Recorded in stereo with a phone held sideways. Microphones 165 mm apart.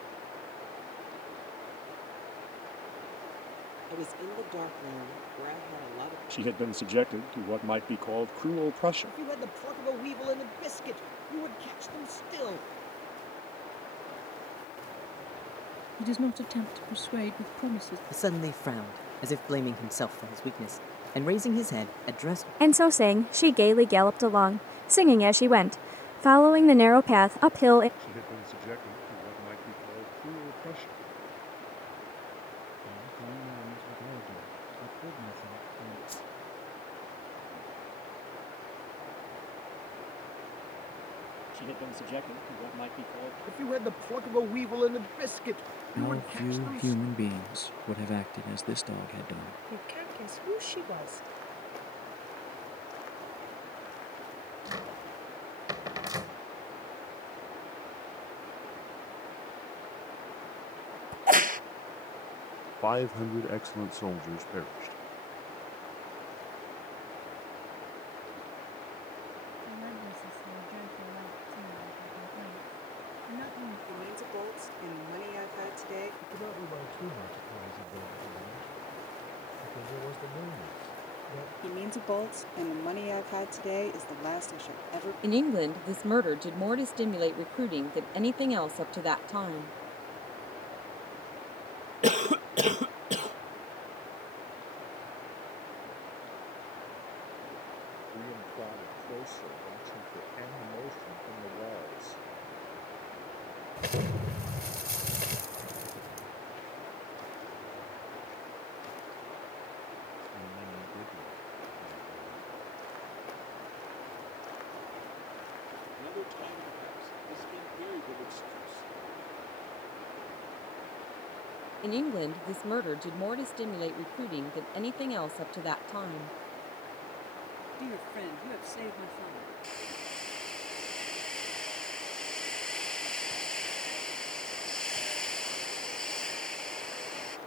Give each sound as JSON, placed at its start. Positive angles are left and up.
{"t": 3.9, "sound": "a woman speaking", "side_deg": -55}
{"t": 6.3, "sound": "a man speaking", "side_deg": -35}
{"t": 9.1, "sound": "a man speaking", "side_deg": 40}
{"t": 16.0, "sound": "a woman speaking", "side_deg": 80}
{"t": 18.1, "sound": "a man speaking", "side_deg": 20}
{"t": 22.6, "sound": "a woman speaking", "side_deg": -15}
{"t": 28.0, "sound": "a man speaking", "side_deg": 5}
{"t": 32.9, "sound": "a man speaking", "side_deg": -40}
{"t": 36.1, "sound": "a whoosh", "side_deg": 35}
{"t": 41.5, "sound": "a man speaking", "side_deg": 50}
{"t": 43.5, "sound": "a man speaking", "side_deg": -10}
{"t": 46.0, "sound": "a man speaking", "side_deg": 75}
{"t": 49.7, "sound": "a woman speaking", "side_deg": -65}
{"t": 54.6, "sound": "a cupboard door", "side_deg": -25}
{"t": 61.1, "sound": "a crack", "side_deg": -55}
{"t": 62.8, "sound": "a man speaking", "side_deg": 20}
{"t": 69.7, "sound": "a woman speaking", "side_deg": -85}
{"t": 73.9, "sound": "a woman speaking", "side_deg": -65}
{"t": 76.2, "sound": "a man speaking", "side_deg": 30}
{"t": 81.6, "sound": "a woman speaking", "side_deg": 40}
{"t": 85.2, "sound": "a woman speaking", "side_deg": -35}
{"t": 92.0, "sound": "a cough", "side_deg": -45}
{"t": 98.1, "sound": "a man speaking", "side_deg": 20}
{"t": 103.8, "sound": "an explosion", "side_deg": -65}
{"t": 110.3, "sound": "a man speaking", "side_deg": -50}
{"t": 116.0, "sound": "a man speaking", "side_deg": -55}
{"t": 121.8, "sound": "a woman speaking", "side_deg": 35}
{"t": 127.8, "sound": "a man speaking", "side_deg": 85}
{"t": 129.6, "sound": "hammering", "side_deg": 5}